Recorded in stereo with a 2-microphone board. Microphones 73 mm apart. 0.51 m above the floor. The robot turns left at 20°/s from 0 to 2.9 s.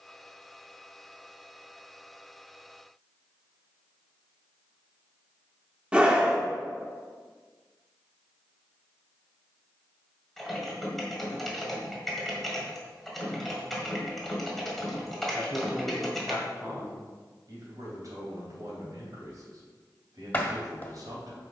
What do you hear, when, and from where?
5.9 s a scream: 15° right (ahead or behind), 1.1 m
10.4 s typing on a keyboard: centre (ahead or behind), 1.7 m
15.3 s a man speaking: 30° right (ahead or behind), 3 m
17.5 s a man speaking: 55° right (ahead or behind), 3.5 m
20.3 s a door slam: 20° left (ahead or behind), 1.4 m